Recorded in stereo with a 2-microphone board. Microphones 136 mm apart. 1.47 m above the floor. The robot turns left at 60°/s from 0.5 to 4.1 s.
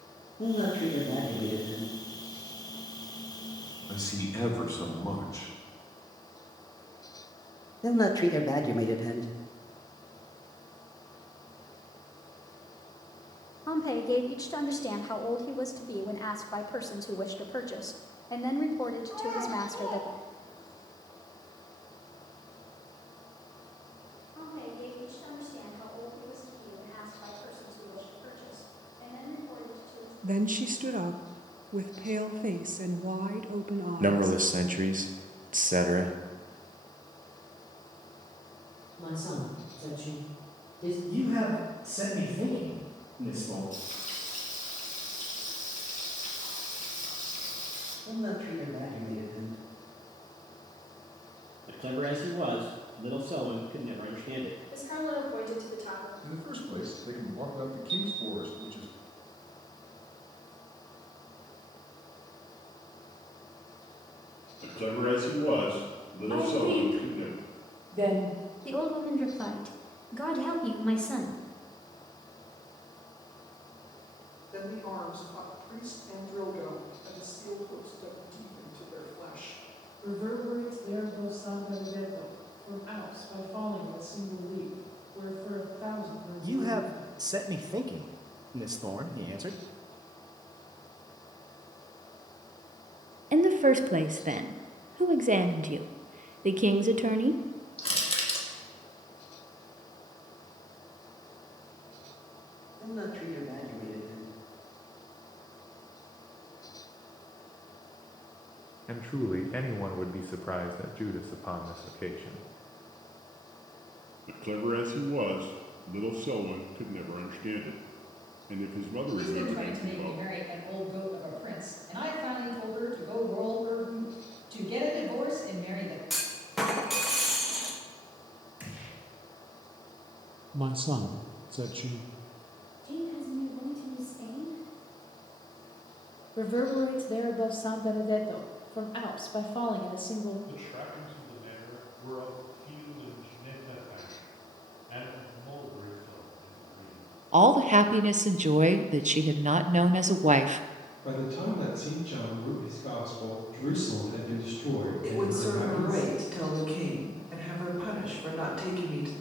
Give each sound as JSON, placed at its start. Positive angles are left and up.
{"t": 0.4, "sound": "a man speaking", "azimuth_deg": 70, "distance_m": 1.9}
{"t": 3.9, "sound": "a man speaking", "side_deg": 35, "distance_m": 2.0}
{"t": 7.8, "sound": "a man speaking", "side_deg": 25, "distance_m": 1.0}
{"t": 13.7, "sound": "a woman speaking", "side_deg": 25, "distance_m": 0.9}
{"t": 19.1, "sound": "a child speaking", "side_deg": 0, "distance_m": 2.0}
{"t": 24.4, "sound": "a woman speaking", "side_deg": 20, "distance_m": 4.5}
{"t": 30.2, "sound": "a woman speaking", "side_deg": -80, "distance_m": 0.6}
{"t": 34.0, "sound": "a man speaking", "side_deg": -75, "distance_m": 0.8}
{"t": 39.0, "sound": "a man speaking", "side_deg": 25, "distance_m": 5.0}
{"t": 41.1, "sound": "a man speaking", "side_deg": -20, "distance_m": 2.5}
{"t": 43.7, "sound": "frying", "side_deg": 65, "distance_m": 3.5}
{"t": 48.0, "sound": "a man speaking", "side_deg": -35, "distance_m": 3.0}
{"t": 51.7, "sound": "a man speaking", "side_deg": -50, "distance_m": 1.1}
{"t": 54.7, "sound": "a woman speaking", "side_deg": 85, "distance_m": 3.5}
{"t": 56.2, "sound": "a man speaking", "side_deg": -40, "distance_m": 1.7}
{"t": 57.9, "sound": "a chime", "side_deg": 55, "distance_m": 2.5}
{"t": 64.6, "sound": "a man speaking", "side_deg": 80, "distance_m": 3.0}
{"t": 66.3, "sound": "a woman speaking", "side_deg": -40, "distance_m": 2.5}
{"t": 68.7, "sound": "a woman speaking", "side_deg": 10, "distance_m": 1.7}
{"t": 74.5, "sound": "a woman speaking", "side_deg": 10, "distance_m": 4.0}
{"t": 80.0, "sound": "a woman speaking", "side_deg": -15, "distance_m": 4.5}
{"t": 86.4, "sound": "a man speaking", "side_deg": -30, "distance_m": 0.8}
{"t": 93.3, "sound": "a woman speaking", "side_deg": -70, "distance_m": 0.6}
{"t": 97.8, "sound": "crushing", "side_deg": 45, "distance_m": 1.5}
{"t": 102.8, "sound": "a man speaking", "side_deg": 5, "distance_m": 3.5}
{"t": 108.9, "sound": "a man speaking", "side_deg": 10, "distance_m": 0.7}
{"t": 114.3, "sound": "a man speaking", "side_deg": -70, "distance_m": 0.7}
{"t": 119.2, "sound": "a woman speaking", "side_deg": -35, "distance_m": 3.5}
{"t": 126.1, "sound": "a clunk", "side_deg": 0, "distance_m": 1.3}
{"t": 128.6, "sound": "a gunshot", "side_deg": -10, "distance_m": 1.9}
{"t": 130.5, "sound": "a man speaking", "side_deg": -40, "distance_m": 0.6}
{"t": 132.8, "sound": "a woman speaking", "side_deg": 30, "distance_m": 5.0}
{"t": 136.4, "sound": "a woman speaking", "side_deg": 40, "distance_m": 1.3}
{"t": 140.5, "sound": "a man speaking", "side_deg": 65, "distance_m": 4.5}
{"t": 147.3, "sound": "a woman speaking", "side_deg": -65, "distance_m": 0.6}
{"t": 151.0, "sound": "a man speaking", "side_deg": 45, "distance_m": 3.0}
{"t": 155.0, "sound": "a woman speaking", "side_deg": -5, "distance_m": 3.5}